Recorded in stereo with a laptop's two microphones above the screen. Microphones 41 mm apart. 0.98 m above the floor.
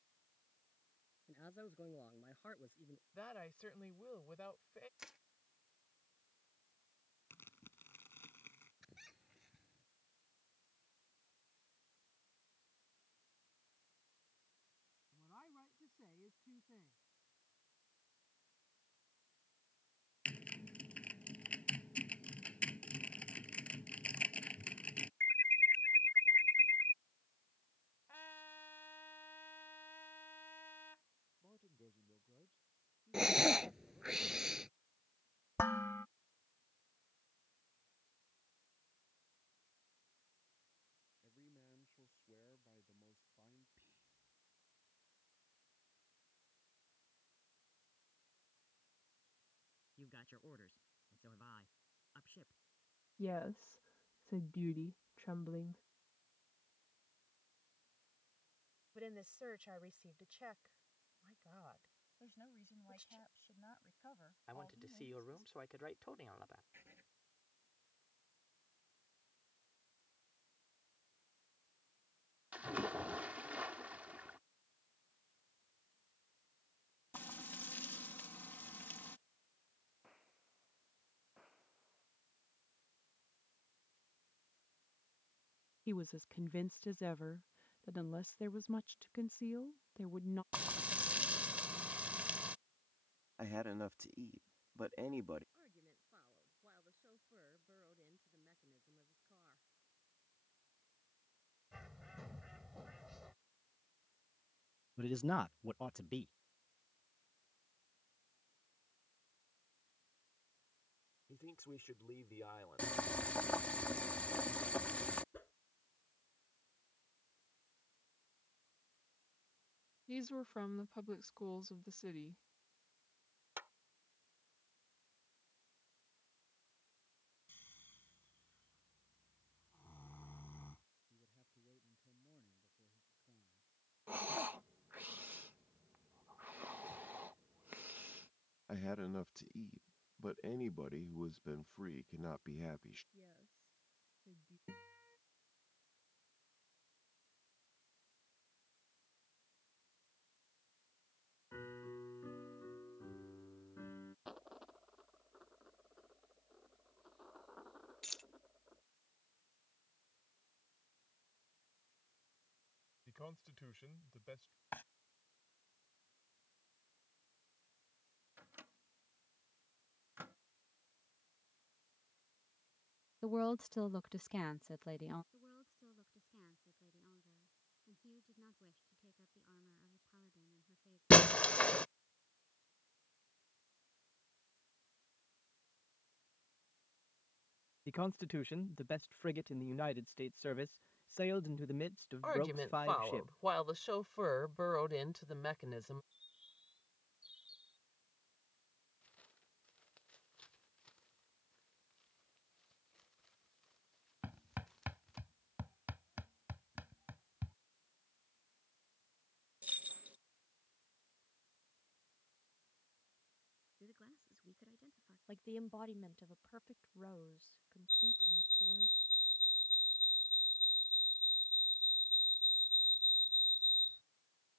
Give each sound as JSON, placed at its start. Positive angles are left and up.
{"t": 1.3, "sound": "a man speaking", "side_deg": 45}
{"t": 3.1, "sound": "a woman speaking", "side_deg": 30}
{"t": 5.0, "sound": "crushing", "side_deg": -15}
{"t": 7.3, "sound": "tearing paper", "side_deg": 65}
{"t": 8.8, "sound": "a squeak", "side_deg": -5}
{"t": 15.1, "sound": "a woman speaking", "side_deg": 20}
{"t": 20.2, "sound": "typing on a keyboard", "side_deg": 30}
{"t": 25.2, "sound": "an alarm", "side_deg": 55}
{"t": 28.1, "sound": "a trumpet", "side_deg": 55}
{"t": 31.4, "sound": "a man speaking", "side_deg": 25}
{"t": 33.1, "sound": "breathing", "side_deg": -15}
{"t": 35.6, "sound": "dishes clattering", "side_deg": 90}
{"t": 41.2, "sound": "a man speaking", "side_deg": 85}
{"t": 43.8, "sound": "whispering", "side_deg": -80}
{"t": 50.0, "sound": "a man speaking", "side_deg": 50}
{"t": 53.2, "sound": "a woman speaking", "side_deg": 65}
{"t": 59.0, "sound": "a woman speaking", "side_deg": -30}
{"t": 62.2, "sound": "a woman speaking", "side_deg": 80}
{"t": 64.5, "sound": "a man speaking", "side_deg": 15}
{"t": 66.7, "sound": "writing", "side_deg": -60}
{"t": 72.5, "sound": "a splash", "side_deg": -40}
{"t": 77.1, "sound": "frying", "side_deg": 55}
{"t": 80.0, "sound": "a gunshot", "side_deg": -5}
{"t": 85.9, "sound": "a woman speaking", "side_deg": 45}
{"t": 90.5, "sound": "frying", "side_deg": -40}
{"t": 93.4, "sound": "a man speaking", "side_deg": -80}
{"t": 95.5, "sound": "a woman speaking", "side_deg": -55}
{"t": 101.7, "sound": "a bird", "side_deg": -10}
{"t": 105.0, "sound": "a man speaking", "side_deg": 15}
{"t": 111.3, "sound": "a man speaking", "side_deg": 80}
{"t": 112.8, "sound": "boiling", "side_deg": 35}
{"t": 115.3, "sound": "a whoosh", "side_deg": 50}
{"t": 120.1, "sound": "a woman speaking", "side_deg": 20}
{"t": 123.6, "sound": "a clap", "side_deg": -65}
{"t": 127.5, "sound": "snoring", "side_deg": 55}
{"t": 131.1, "sound": "a man speaking", "side_deg": 50}
{"t": 134.1, "sound": "breathing", "side_deg": -50}
{"t": 138.7, "sound": "a man speaking", "side_deg": 10}
{"t": 143.1, "sound": "a woman speaking", "side_deg": -75}
{"t": 144.7, "sound": "a guitar", "side_deg": -50}
{"t": 151.5, "sound": "a piano", "side_deg": 90}
{"t": 154.2, "sound": "a dropped coin", "side_deg": -10}
{"t": 158.0, "sound": "keys jangling", "side_deg": 5}
{"t": 163.1, "sound": "a man speaking", "side_deg": 5}
{"t": 164.7, "sound": "a drawer", "side_deg": 50}
{"t": 168.4, "sound": "a microwave", "side_deg": -60}
{"t": 173.2, "sound": "a woman speaking", "side_deg": 15}
{"t": 175.3, "sound": "a woman speaking", "side_deg": 5}
{"t": 181.1, "sound": "breaking glass", "side_deg": 30}
{"t": 187.9, "sound": "a man speaking", "side_deg": 55}
{"t": 192.2, "sound": "a woman speaking", "side_deg": -5}
{"t": 196.1, "sound": "a bird", "side_deg": -20}
{"t": 199.0, "sound": "footsteps", "side_deg": 35}
{"t": 204.2, "sound": "hammering", "side_deg": -55}
{"t": 209.6, "sound": "keys jangling", "side_deg": -35}
{"t": 213.8, "sound": "a woman speaking", "side_deg": -25}
{"t": 215.3, "sound": "a woman speaking", "side_deg": 45}
{"t": 217.9, "sound": "a fire alarm", "side_deg": 65}